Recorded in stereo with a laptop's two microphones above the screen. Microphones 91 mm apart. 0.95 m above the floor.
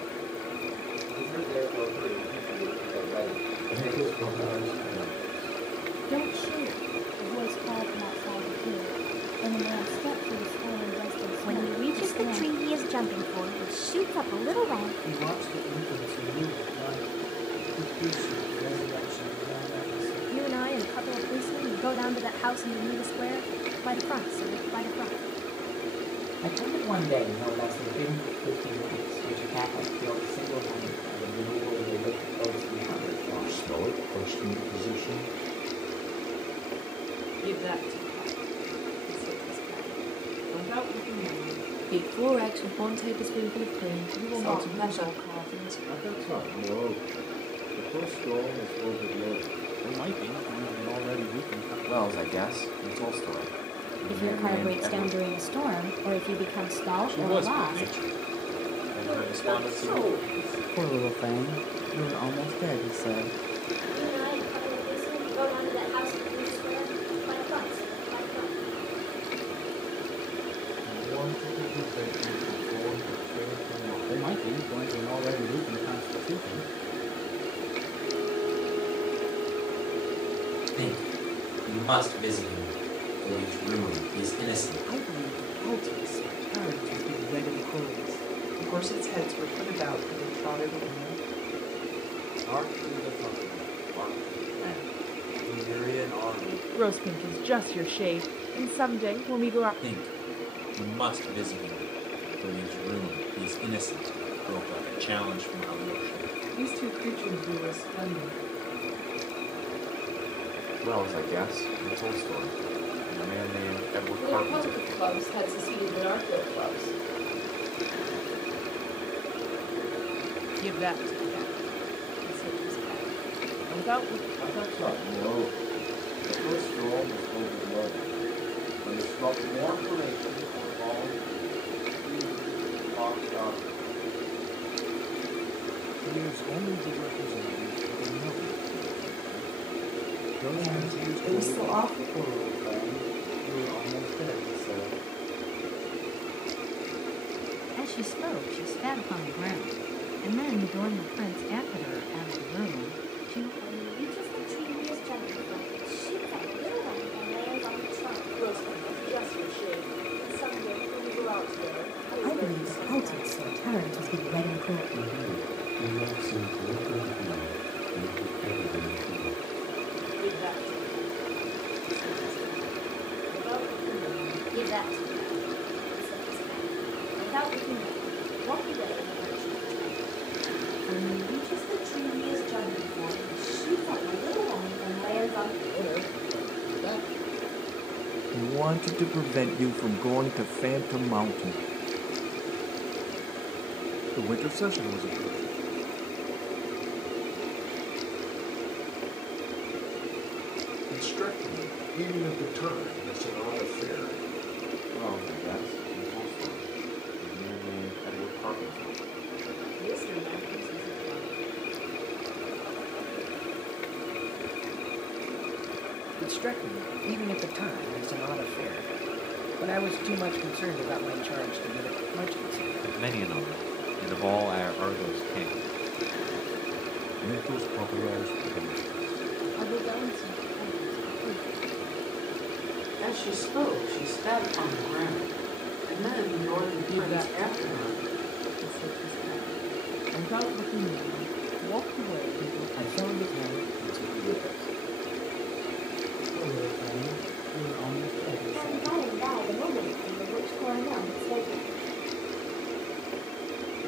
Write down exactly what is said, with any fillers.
Don't shoot, the voice called from outside the tree, and the man stepped through the swirling dust and snow. When he reaches the tree he is jumping for, he shoots up a little ramp. He watched the infants and knew that life could be the resurrection without atmosphere. You and I and a couple of policemen would go down to that house in Geneva Square, by the front, sir, by the front. I told it one day, no less than fifteen minutes, which a Catholic killed single-handed by the removal of the liquid clothes from the hundred floor. Smell it, first in the position. Give that to Heat four eggs with one tablespoonful of cream, salt and pepper. At that time, no. The first storm is filled with love. There might be, and already weakened. Wells, I guess, in Tolstoy. If your car breaks down during a storm, or if you become stalled or lost. Poor little thing. You were almost dead, he said. You and I, a couple of policemen, go down to that house in Geneva Square, by the front, by the front. They might be going to an already weakened constitution. Think. You must visit him. For his ruin. He is innocent. I believe the Cultists returned to the regular clothes. The horses' heads were put about and they trotted along. Hark to the thunder. Hark to the men. The Myriad army. Rose pink is just your shade. And someday, when we go out... Think. You must visit him. For his ruin. He is innocent. Broke like a challenge from our worship. These two creatures were resplendent. Wells, I guess, in Tolstoy. A man named Edward Carpenter. The Republican clubs had seceded the Northfield clubs. Give that to the cat. He said his cat. And without... That's not no. The first storm was over the love. When it struck more information on all the boxed out. Here's only the representative of the noble. It was so awful for a little friend. We were almost dead, he said. As she spoke, she spat upon the ground, and then the dormant prince after her out of the room. She reaches the tree he is jumping from, shoots up a little one, and lands on the trunk. Rosemary was just your shade. And someday, when we go out together, I believe the Cultists returned to be red and cool. He loves him to look at the ground, and to everything he feels. Give that to me. Give that to me. Without looking at it, walk away in the direction of the tree. When he reaches the tree he is jumping for, he shoots up a little one and lands on the earth. He wanted to prevent you from going to Phantom Mountain. The winter session was approaching. Instructing, even at the time, it's an odd affair. Well, I guess, in Tolstoy, a man named Edward Carpenter. Mister Matthews is a fun. It struck me, even at the time, it's an odd affair. But I was too much concerned about my charge to give it much concern. Of many another, and of all our Argos king. Mythos popularized the I will go and see. As she spoke, she spat upon the ground, and then the northern prince after her, and said his cat. And without looking at me, walked away until I found his hand and took it with us. Oh, little friend, you were almost dead. And by and by, the moment in the witch Coronel had spoken.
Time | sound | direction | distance
1.1 | a man speaking | 30° right (ahead or behind) | 3.5 m
3.7 | a man speaking | 40° right (ahead or behind) | 3 m
6.1 | a woman speaking | 50° left (ahead or behind) | 1.4 m
11.4 | a woman speaking | 10° right (ahead or behind) | 0.6 m
15.1 | a man speaking | 30° left (ahead or behind) | 1.8 m
20.3 | a woman speaking | 25° left (ahead or behind) | 0.6 m
26.4 | a man speaking | 25° left (ahead or behind) | 4.5 m
33.3 | a man speaking | 65° left (ahead or behind) | 1.2 m
37.4 | a woman speaking | 60° right (ahead or behind) | 1.2 m
41.9 | a woman speaking | 65° right (ahead or behind) | 1.4 m
44.1 | a woman speaking | 10° left (ahead or behind) | 1.2 m
45.9 | a man speaking | 60° right (ahead or behind) | 1.6 m
49.8 | a man speaking | 15° right (ahead or behind) | 0.8 m
51.9 | a man speaking | 50° left (ahead or behind) | 1.3 m
54.1 | a woman speaking | 45° right (ahead or behind) | 1.1 m
57.1 | a man speaking | 65° right (ahead or behind) | 1.2 m
59.0 | a woman speaking | 75° right (ahead or behind) | 3 m
60.8 | a man speaking | 30° left (ahead or behind) | 0.7 m
63.9 | a woman speaking | 75° right (ahead or behind) | 5 m
70.8 | a man speaking | 80° right | 4 m
74.1 | a man speaking | 30° right (ahead or behind) | 1.1 m
77.9 | a violin | 45° right (ahead or behind) | 2 m
80.8 | a man speaking | 40° left (ahead or behind) | 5 m
84.9 | a woman speaking | 5° left (ahead or behind) | 1.0 m
88.6 | a woman speaking | 5° right (ahead or behind) | 1.8 m
92.5 | a man speaking | 65° right (ahead or behind) | 2 m
96.8 | a woman speaking | 15° right (ahead or behind) | 0.6 m
99.8 | a man speaking | 65° right (ahead or behind) | 1.3 m
106.5 | a woman speaking | 5° right (ahead or behind) | 2.5 m
110.8 | a man speaking | 45° right (ahead or behind) | 1.0 m
114.2 | a woman speaking | 75° left (ahead or behind) | 3 m
120.6 | a woman speaking | 10° left (ahead or behind) | 0.9 m
124.4 | a man speaking | 30° left (ahead or behind) | 5 m
129.4 | a man speaking | 85° right | 5 m
136.1 | a man speaking | 25° right (ahead or behind) | 0.7 m
140.6 | a woman speaking | 80° right | 4 m
142.1 | a man speaking | 20° left (ahead or behind) | 3 m
147.8 | a woman speaking | 10° left (ahead or behind) | 1.1 m
153.6 | a woman speaking | 55° right (ahead or behind) | 3 m
158.4 | a woman speaking | 70° left (ahead or behind) | 3 m
162.2 | a woman speaking | 35° left (ahead or behind) | 1.1 m
164.9 | a man speaking | 25° left (ahead or behind) | 4.5 m
170.2 | a woman speaking | 70° right (ahead or behind) | 2.5 m
174.5 | a woman speaking | 40° right (ahead or behind) | 1.8 m
180.9 | a woman speaking | 50° right (ahead or behind) | 5 m
185.7 | a man speaking | 65° left (ahead or behind) | 1.4 m
188.3 | a man speaking | 25° right (ahead or behind) | 0.5 m
194.2 | a man speaking | 35° right (ahead or behind) | 0.7 m
200.9 | a man speaking | 15° left (ahead or behind) | 2.5 m
204.9 | a man speaking | 40° left (ahead or behind) | 1.6 m
209.8 | a woman speaking | 80° right | 2 m
216.2 | a man speaking | 15° right (ahead or behind) | 0.9 m
222.8 | a man speaking | 15° left (ahead or behind) | 0.6 m
227.2 | a man speaking | 30° right (ahead or behind) | 1.1 m
229.6 | a woman speaking | 50° left (ahead or behind) | 1.5 m
233.0 | a woman speaking | 65° right (ahead or behind) | 6.5 m
236.9 | a woman speaking | 60° left (ahead or behind) | 0.7 m
242.8 | a man speaking | 45° left (ahead or behind) | 1.4 m
246.3 | a man speaking | 5° left (ahead or behind) | 2 m
248.5 | a woman speaking | 5° right (ahead or behind) | 1.9 m